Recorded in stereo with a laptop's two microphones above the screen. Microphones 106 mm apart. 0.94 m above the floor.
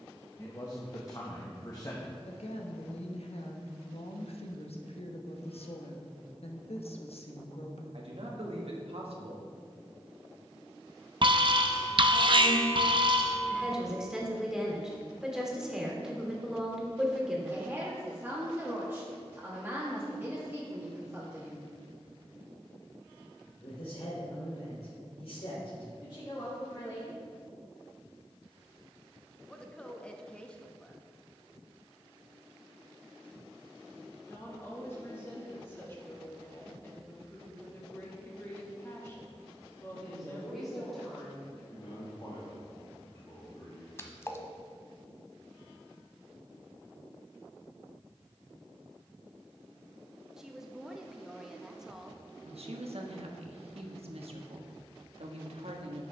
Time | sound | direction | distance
0.4 | a man speaking | 35° left (ahead or behind) | 0.8 m
2.2 | a woman speaking | 70° left (ahead or behind) | 1.0 m
7.9 | a man speaking | 65° right (ahead or behind) | 1.5 m
11.2 | an alarm | 50° right (ahead or behind) | 0.5 m
13.5 | a woman speaking | 5° right (ahead or behind) | 2.5 m
17.5 | a woman speaking | 15° right (ahead or behind) | 1.4 m
23.6 | a man speaking | 70° left (ahead or behind) | 2.5 m
26.0 | a woman speaking | 45° left (ahead or behind) | 2.5 m
29.5 | a woman speaking | 10° left (ahead or behind) | 1.1 m
34.3 | a woman speaking | 20° left (ahead or behind) | 1.5 m
40.0 | a woman speaking | centre (ahead or behind) | 2.5 m
41.7 | a man speaking | 35° left (ahead or behind) | 1.2 m
44.0 | a splash | 25° left (ahead or behind) | 1.0 m
50.4 | a woman speaking | 5° right (ahead or behind) | 1.1 m
52.5 | a woman speaking | 65° right (ahead or behind) | 1.2 m